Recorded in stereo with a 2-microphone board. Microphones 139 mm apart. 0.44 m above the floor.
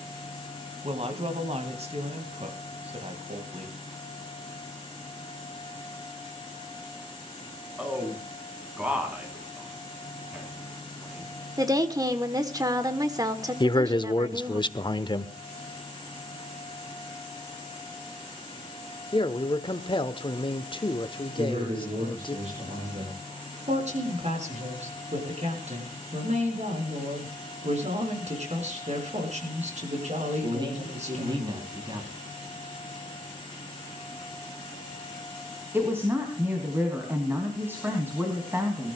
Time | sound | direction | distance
0.8 | a woman speaking | 50° right (ahead or behind) | 3 m
7.8 | a man speaking | 10° right (ahead or behind) | 4.5 m
11.6 | a woman speaking | 25° right (ahead or behind) | 1.4 m
13.6 | a man speaking | 35° left (ahead or behind) | 0.9 m
19.1 | a man speaking | 35° left (ahead or behind) | 0.9 m
21.4 | a man speaking | 60° right (ahead or behind) | 7.5 m
23.7 | a woman speaking | 55° right (ahead or behind) | 6 m
30.4 | a man speaking | 35° right (ahead or behind) | 4 m
35.7 | a woman speaking | 15° right (ahead or behind) | 3.5 m